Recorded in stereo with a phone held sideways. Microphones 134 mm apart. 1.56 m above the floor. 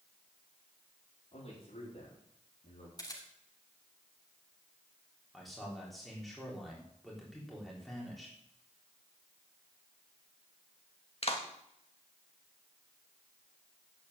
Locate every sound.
1.3 s a man speaking: 55° left (ahead or behind), 5 m; by 2.9 s 85° left, 4 m
3.0 s a camera shutter: 30° left (ahead or behind), 2.5 m
5.3 s a man speaking: centre (ahead or behind), 5 m
11.2 s a clap: 45° left (ahead or behind), 1.9 m